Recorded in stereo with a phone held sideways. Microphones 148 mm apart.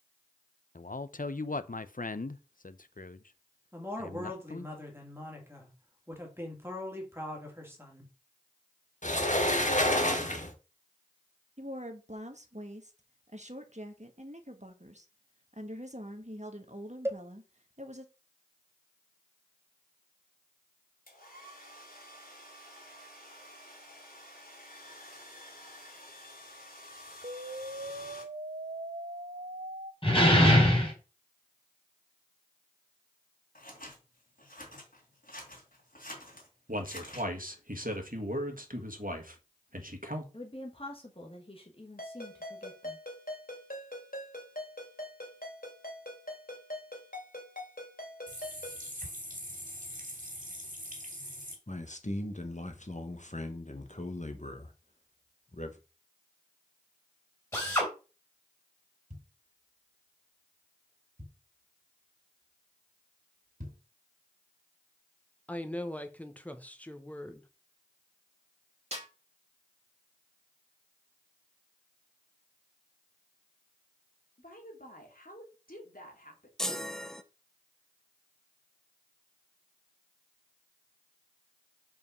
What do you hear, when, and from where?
0.8 s a man speaking: 65° left (ahead or behind), 0.5 m
3.7 s a man speaking: 15° right (ahead or behind), 2.5 m
9.0 s a sliding door: 55° left (ahead or behind), 1.1 m
11.6 s a woman speaking: 50° right (ahead or behind), 1.4 m
17.1 s a cowbell: 15° right (ahead or behind), 0.6 m
21.1 s a hair dryer: 85° left, 2.5 m
27.2 s an explosion: 65° right (ahead or behind), 0.5 m
30.0 s a door slam: 35° left (ahead or behind), 3 m
33.5 s scissors: 75° left (ahead or behind), 2.5 m
36.7 s a man speaking: 70° right (ahead or behind), 1.6 m
40.3 s a woman speaking: 40° left (ahead or behind), 1.3 m
42.0 s a ringtone: 75° left (ahead or behind), 2.5 m
48.3 s a running tap: 65° right (ahead or behind), 3 m
51.7 s a man speaking: 55° left (ahead or behind), 1.2 m
57.5 s a drill: 15° left (ahead or behind), 3.5 m
59.1 s a thud: 60° right (ahead or behind), 3 m
65.5 s a woman speaking: 10° left (ahead or behind), 0.9 m
68.9 s a snare drum: 45° right (ahead or behind), 2 m
74.4 s a woman speaking: 75° left (ahead or behind), 2.5 m
76.6 s a chime: 5° left (ahead or behind), 0.7 m